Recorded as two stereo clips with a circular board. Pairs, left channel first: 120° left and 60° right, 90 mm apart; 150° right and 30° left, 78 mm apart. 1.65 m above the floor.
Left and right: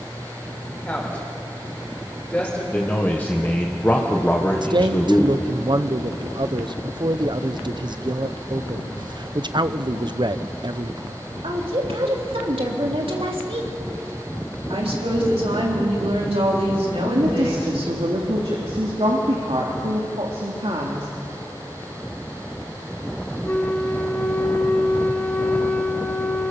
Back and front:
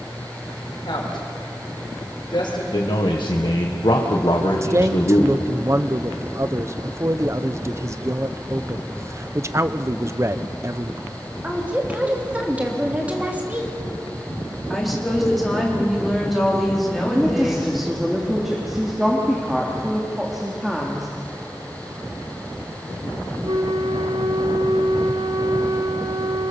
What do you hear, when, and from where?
0.8 s a woman speaking: 170° right, 4.5 m
2.7 s a man speaking: 170° right, 1.5 m
4.6 s a man speaking: 25° right, 0.8 m
11.4 s a woman speaking: 40° right, 3.5 m
14.7 s a woman speaking: 60° right, 4 m
17.1 s a woman speaking: 55° right, 2.5 m
23.4 s a flute: 50° left, 1.1 m